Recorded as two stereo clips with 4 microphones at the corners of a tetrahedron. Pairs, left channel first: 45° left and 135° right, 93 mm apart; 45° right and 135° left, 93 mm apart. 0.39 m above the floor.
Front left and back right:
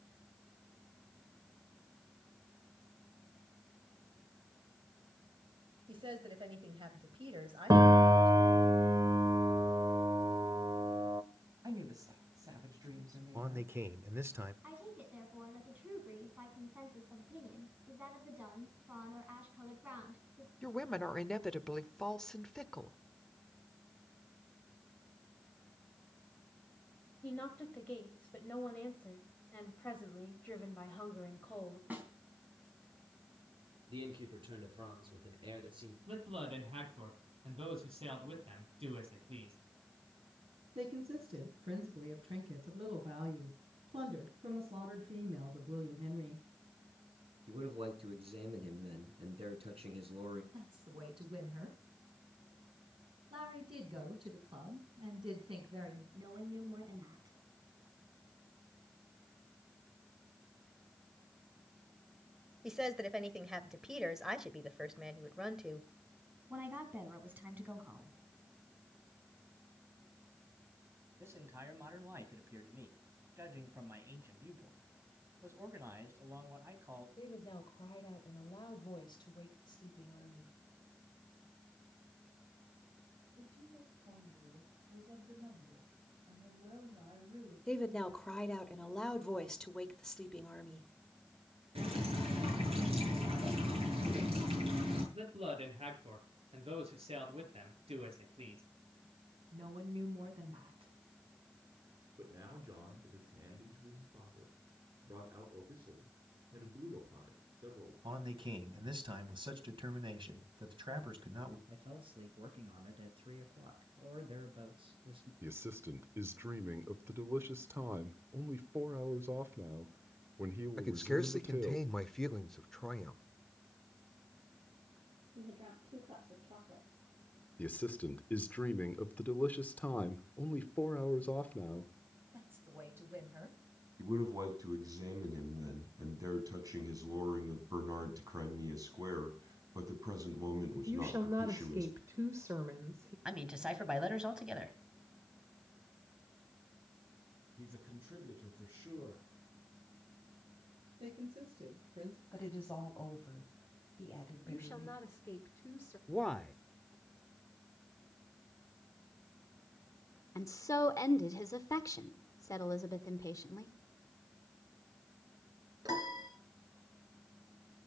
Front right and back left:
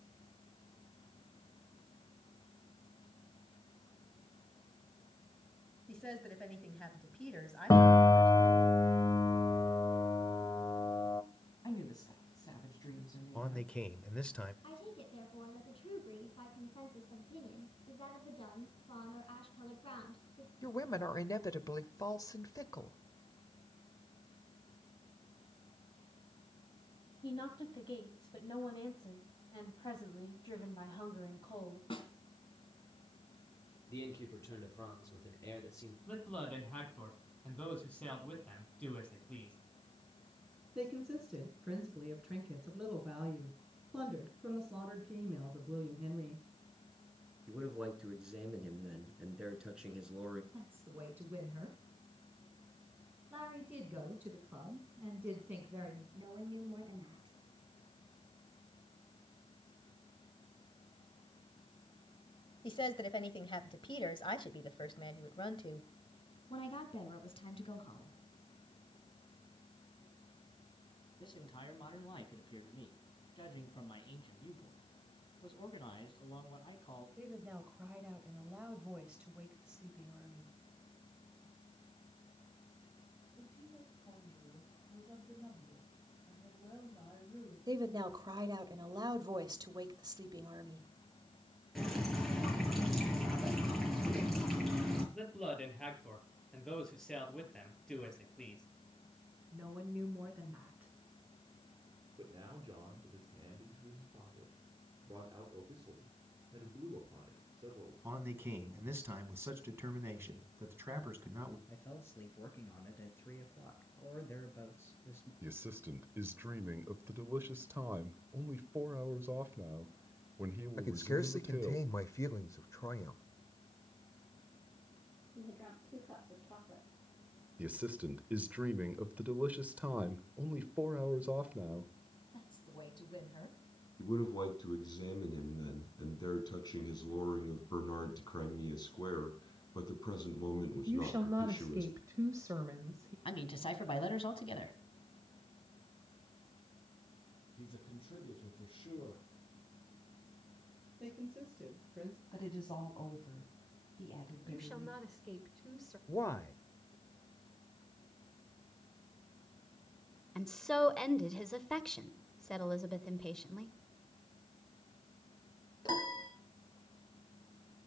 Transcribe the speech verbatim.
He says that if anything happened to Peters, I I knew the sa savage dreams in the On they came, and this time... I take it, therefore, that the true breed, by consensus of opinion, is that of the dun, fawn, or ash-colored ground. Your women are inevitably false and fickle. He knocked at the gates, but no one answered, and presently, driven by hunger and cold... The innkeeper turned to Franz with an air that seemed... Let Blood and Hagthorpe, and those who sailed with them, do as they pleased. They consisted, principally, of trinkets of little value, plundered from the slaughtered females of William Henry. You would have liked to examine him then, and there touching his Lori... That's the way to win her. Larry did go to the club, and did think very... No one knew more than that. He says that if anything happened to Peters, I should be the first man he would run to. When I got better, it was time to go home. This entire modern life, it appeared to me, judging from my ancient viewpoint, was organized along what I call... David now cried out in a loud voice to wake the sleeping army. David now cried out in a loud voice to wake the sleeping army. Let Blood and Hagthorpe, and those who sailed with them, do as they pleased. No one knew more than that. But now John, with his hand into his pocket, brought out a whistle, and blew upon it several... On they came, and this time with such determination that the trappers could not... I fell asleep working on it at three o'clock, or thereabouts. This... The assistant is dreaming of the delicious time, only four hours off now, when he will... I could scarcely contain my feelings of triumph. He had drunk two cups of chocolate. The assistant is dreaming of the delicious time, only four hours off now. That's the way to win her. He would have liked to examine him then, and there touching his luring of Bernard to Crimea Square, but the present moment was you not... You shall not escape two sermons. I mean, decipher by letters altogether. He's a contributor for sure. They consisted, Prince, but it is all over. He added bitterly. You shall not escape two sermons. Why? And so ended his affection, said Elizabeth impatiently.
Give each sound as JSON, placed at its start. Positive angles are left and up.
{"t": 5.9, "sound": "a woman speaking", "azimuth_deg": -125, "distance_m": 2.0}
{"t": 7.7, "sound": "a piano", "azimuth_deg": -95, "distance_m": 0.7}
{"t": 11.6, "sound": "a woman speaking", "azimuth_deg": -90, "distance_m": 3.0}
{"t": 13.3, "sound": "a man speaking", "azimuth_deg": -110, "distance_m": 0.8}
{"t": 14.6, "sound": "a woman speaking", "azimuth_deg": -65, "distance_m": 4.5}
{"t": 20.6, "sound": "a woman speaking", "azimuth_deg": -35, "distance_m": 0.9}
{"t": 27.2, "sound": "a woman speaking", "azimuth_deg": -25, "distance_m": 2.5}
{"t": 31.9, "sound": "a snare drum", "azimuth_deg": -65, "distance_m": 3.0}
{"t": 33.9, "sound": "a man speaking", "azimuth_deg": -105, "distance_m": 7.0}
{"t": 36.1, "sound": "a man speaking", "azimuth_deg": -125, "distance_m": 9.0}
{"t": 40.8, "sound": "a woman speaking", "azimuth_deg": -140, "distance_m": 5.0}
{"t": 47.5, "sound": "a man speaking", "azimuth_deg": -145, "distance_m": 4.0}
{"t": 50.5, "sound": "a woman speaking", "azimuth_deg": -155, "distance_m": 4.5}
{"t": 56.1, "sound": "a woman speaking", "azimuth_deg": 180, "distance_m": 6.5}
{"t": 62.6, "sound": "a woman speaking", "azimuth_deg": -50, "distance_m": 1.5}
{"t": 66.5, "sound": "a woman speaking", "azimuth_deg": -65, "distance_m": 3.0}
{"t": 71.2, "sound": "a man speaking", "azimuth_deg": -75, "distance_m": 3.5}
{"t": 77.2, "sound": "a woman speaking", "azimuth_deg": 55, "distance_m": 2.0}
{"t": 83.4, "sound": "a woman speaking", "azimuth_deg": -110, "distance_m": 8.0}
{"t": 87.7, "sound": "a woman speaking", "azimuth_deg": 125, "distance_m": 1.5}
{"t": 91.8, "sound": "dripping", "azimuth_deg": -135, "distance_m": 8.0}
{"t": 95.1, "sound": "a man speaking", "azimuth_deg": -130, "distance_m": 7.5}
{"t": 99.5, "sound": "a woman speaking", "azimuth_deg": -155, "distance_m": 5.0}
{"t": 102.2, "sound": "a man speaking", "azimuth_deg": -175, "distance_m": 5.0}
{"t": 108.0, "sound": "a man speaking", "azimuth_deg": -160, "distance_m": 2.5}
{"t": 111.7, "sound": "a man speaking", "azimuth_deg": -110, "distance_m": 5.0}
{"t": 115.4, "sound": "a man speaking", "azimuth_deg": 180, "distance_m": 1.1}
{"t": 120.8, "sound": "a man speaking", "azimuth_deg": -40, "distance_m": 0.9}
{"t": 125.3, "sound": "a woman speaking", "azimuth_deg": -125, "distance_m": 8.5}
{"t": 127.6, "sound": "a man speaking", "azimuth_deg": 90, "distance_m": 1.2}
{"t": 132.3, "sound": "a woman speaking", "azimuth_deg": -70, "distance_m": 3.0}
{"t": 134.0, "sound": "a man speaking", "azimuth_deg": -85, "distance_m": 4.5}
{"t": 140.9, "sound": "a woman speaking", "azimuth_deg": 175, "distance_m": 1.7}
{"t": 143.2, "sound": "a man speaking", "azimuth_deg": -55, "distance_m": 2.5}
{"t": 147.6, "sound": "a man speaking", "azimuth_deg": -70, "distance_m": 5.5}
{"t": 151.0, "sound": "a woman speaking", "azimuth_deg": -145, "distance_m": 8.0}
{"t": 152.3, "sound": "a woman speaking", "azimuth_deg": -25, "distance_m": 3.0}
{"t": 154.4, "sound": "a woman speaking", "azimuth_deg": 40, "distance_m": 1.4}
{"t": 156.1, "sound": "a man speaking", "azimuth_deg": -35, "distance_m": 0.9}
{"t": 160.3, "sound": "a woman speaking", "azimuth_deg": 35, "distance_m": 1.1}
{"t": 165.8, "sound": "a piano", "azimuth_deg": -90, "distance_m": 3.0}